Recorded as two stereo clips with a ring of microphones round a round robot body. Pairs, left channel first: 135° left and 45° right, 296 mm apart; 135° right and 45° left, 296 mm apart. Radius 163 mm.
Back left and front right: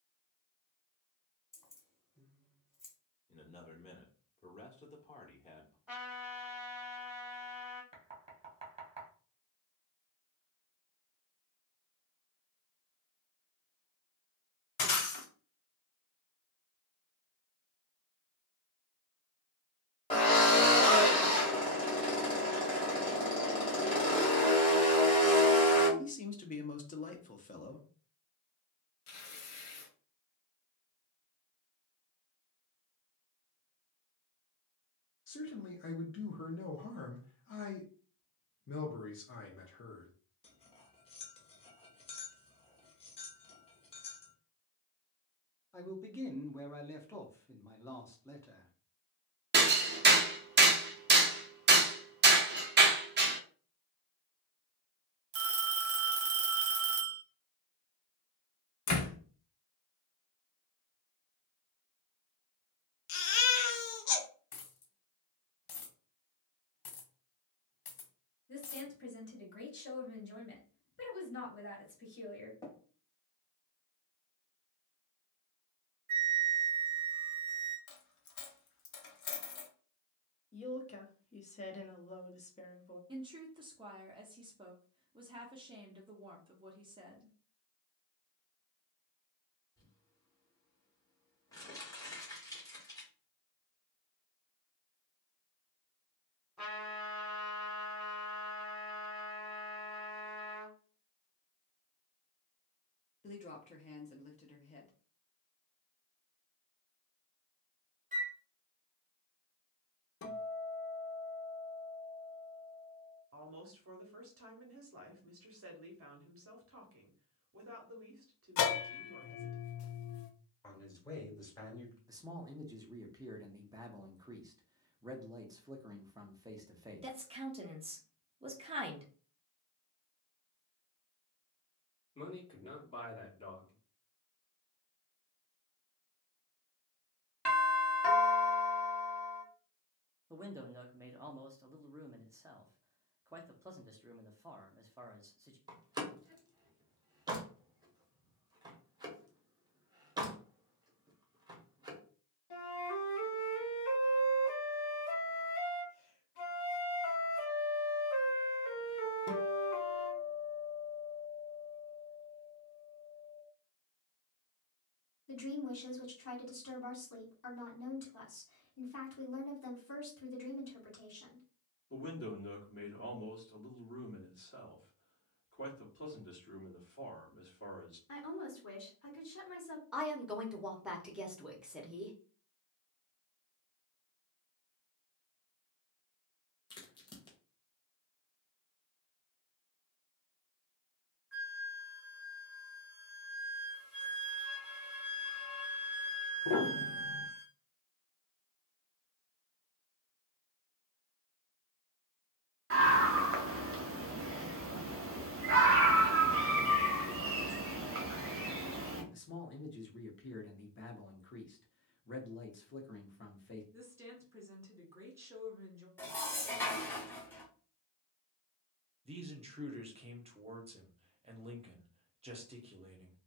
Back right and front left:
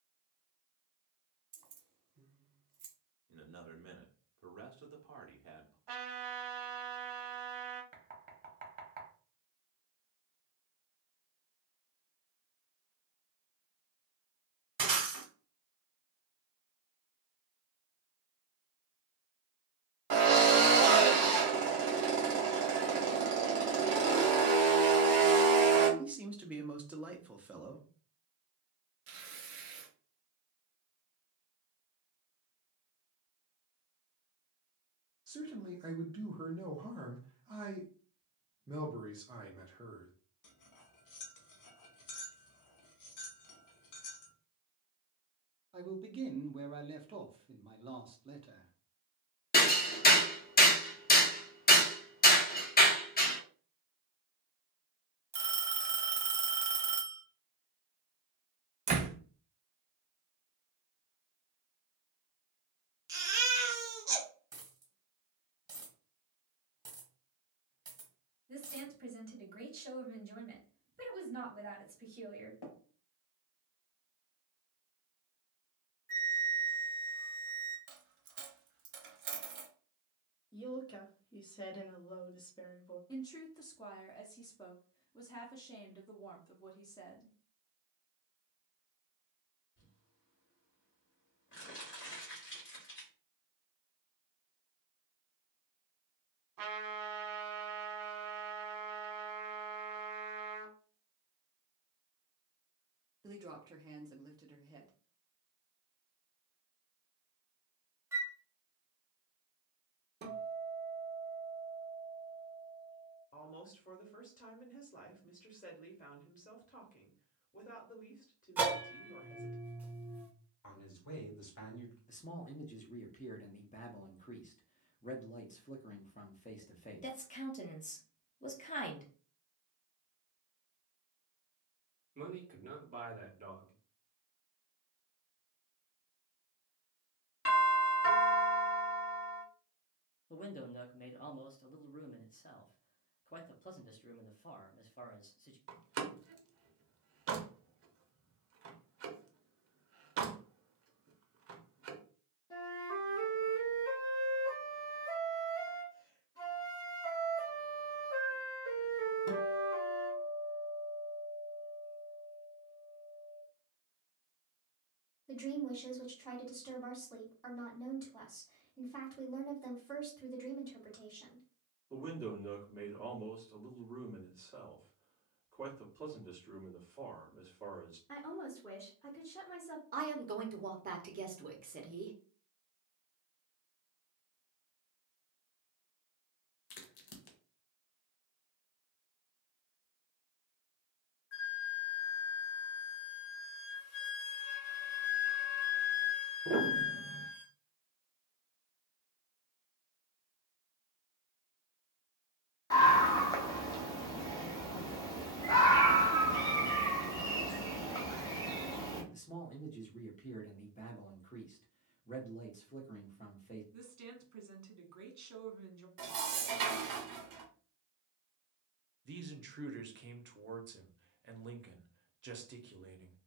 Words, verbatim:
In another minute, the rest of the party had He seems to be a most delightful fellow. Certainly I would do her no harm. I... Melbury's eye met hers. I will begin where I left off in my last letter. This dance presented a great show of enjoyment, but it was not without its peculiar. Yulka, he said in a low, despairing voice. In truth, the squire, as he spoke, was half ashamed of the warmth of what he said. Lily dropped her hands and lifted her head. Almost for the first time in his life, Mister Sedley found himself talking, without the least timidity nor hesitation. On his way, the Spaniard... The small images reappeared and the babble increased, red lights flickering from face to face. Death's countenance was kind. Money could not buy that dog. The window nook made almost a little room in itself. Quite the pleasantest room in the farm, as far as situ- The dream wishes which try to disturb our sleep are not known to us. In fact, we learn of them first through the dream interpretation. The window nook made almost a little room in itself. Quite the pleasantest room in the farm, as far as... I almost wish I could shut myself... I am going to walk back to Guestwick, said he. Small images reappeared and the babble increased, red lights flickering from face. This dance presented a great show of enjoyment. These intruders came towards him, and Lincoln, gesticulating,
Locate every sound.
1.5 s keys jangling: 55° left, 1.4 m
3.3 s a man speaking: 70° left, 1.1 m
5.9 s a trumpet: 40° left, 1.0 m
7.9 s knocking: 10° left, 1.1 m
14.8 s breaking glass: 120° left, 1.5 m
20.1 s a drill: 70° left, 1.7 m
26.0 s a man speaking: 125° left, 0.7 m
29.1 s tearing paper: 95° left, 0.9 m
35.3 s a man speaking: 115° left, 0.8 m
40.4 s cutlery clinking: 155° right, 0.7 m
45.7 s a man speaking: 70° left, 0.8 m
49.5 s hammering: 85° right, 0.7 m
55.3 s a phone ringing: 35° right, 0.9 m
58.9 s a door slam: 110° left, 1.3 m
63.1 s a baby crying: 125° left, 0.7 m
64.5 s a dropped coin: 125° left, 1.6 m
68.5 s a woman speaking: 95° left, 1.6 m
72.6 s tapping: 145° right, 1.0 m
76.1 s a flute: 55° right, 1.0 m
77.9 s a dropped coin: 100° left, 0.8 m
80.5 s a woman speaking: 170° left, 0.8 m
83.1 s a woman speaking: 85° right, 0.8 m
89.8 s crumpling: 150° right, 1.6 m
96.6 s a trumpet: 45° left, 1.2 m
103.2 s a woman speaking: 105° left, 0.7 m
108.1 s a flute: 25° right, 0.8 m
110.2 s a guitar: 95° left, 0.9 m
113.3 s a woman speaking: 75° right, 1.2 m
118.6 s a bell: 130° left, 0.6 m
120.6 s a man speaking: 145° right, 1.5 m
122.1 s a man speaking: 110° right, 0.7 m
127.0 s a woman speaking: 95° right, 0.8 m
132.2 s a man speaking: 80° left, 1.4 m
137.4 s a doorbell: 140° right, 1.9 m
140.3 s a man speaking: 115° right, 0.7 m
145.7 s a door slam: 30° left, 0.8 m
152.5 s a flute: 145° left, 0.8 m
159.3 s a guitar: 170° right, 0.6 m
165.3 s a woman speaking: 140° left, 1.8 m
171.9 s a man speaking: 120° left, 1.6 m
178.1 s a woman speaking: 145° left, 1.2 m
179.9 s a woman speaking: 40° left, 0.9 m
186.7 s a crack: 150° right, 0.6 m
191.3 s a flute: 130° right, 0.7 m
196.4 s a piano: 105° left, 0.6 m
202.7 s a scream: 60° right, 1.1 m
209.1 s a man speaking: 170° left, 1.0 m
213.7 s a woman speaking: 35° left, 1.1 m
216.0 s dishes clattering: 50° left, 0.9 m
219.1 s a man speaking: 15° left, 0.8 m